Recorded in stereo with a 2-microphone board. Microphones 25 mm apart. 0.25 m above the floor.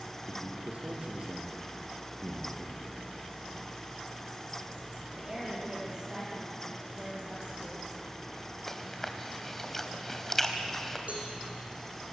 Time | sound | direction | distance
0.3 | a man speaking | 50° right (ahead or behind) | 4.5 m
5.2 | a woman speaking | 35° right (ahead or behind) | 6.5 m
8.7 | chewing | 10° left (ahead or behind) | 1.8 m
11.1 | a cowbell | 60° right (ahead or behind) | 5.5 m